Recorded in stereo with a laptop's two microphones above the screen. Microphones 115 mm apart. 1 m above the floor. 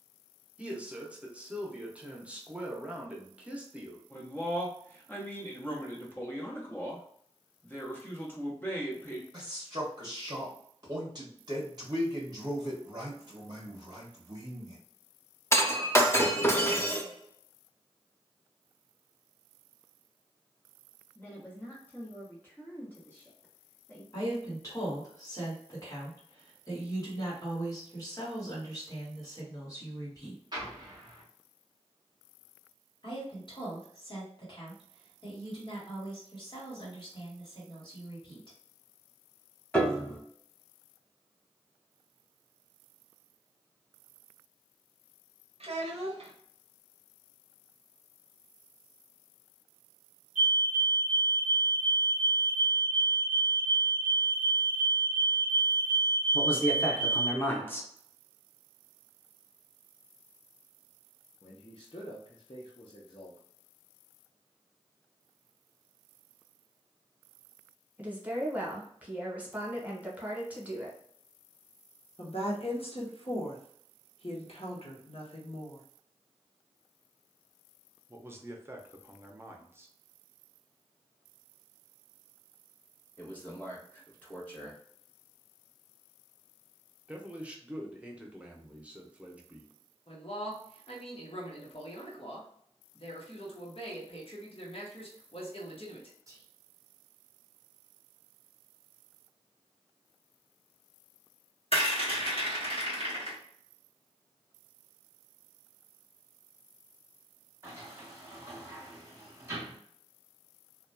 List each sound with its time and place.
0.6 s a man speaking: 10° right (ahead or behind), 0.7 m
4.1 s a man speaking: 20° left (ahead or behind), 0.7 m
9.3 s a man speaking: 35° right (ahead or behind), 1.1 m
15.5 s breaking glass: 20° left (ahead or behind), 0.6 m
21.1 s a woman speaking: 15° left (ahead or behind), 0.7 m
24.1 s a woman speaking: 30° left (ahead or behind), 1.2 m
30.5 s an explosion: 40° right (ahead or behind), 0.7 m
33.0 s a woman speaking: 45° left (ahead or behind), 1.3 m
39.7 s a piano: 10° left (ahead or behind), 0.7 m
45.6 s a child speaking: 60° right (ahead or behind), 0.8 m
50.4 s a fire alarm: 15° right (ahead or behind), 1.1 m
56.3 s a man speaking: 20° left (ahead or behind), 0.7 m
61.4 s a man speaking: 55° left (ahead or behind), 0.5 m
68.0 s a woman speaking: 15° right (ahead or behind), 0.9 m
72.2 s a woman speaking: 60° left (ahead or behind), 0.8 m
78.1 s a man speaking: 20° right (ahead or behind), 0.5 m
83.2 s a man speaking: 15° left (ahead or behind), 0.7 m
87.1 s a man speaking: 10° right (ahead or behind), 0.6 m
90.1 s a man speaking: 55° left (ahead or behind), 0.8 m
96.3 s whispering: 30° right (ahead or behind), 0.6 m
101.7 s a rattle: 55° left (ahead or behind), 1.0 m
107.6 s a sliding door: 25° right (ahead or behind), 0.9 m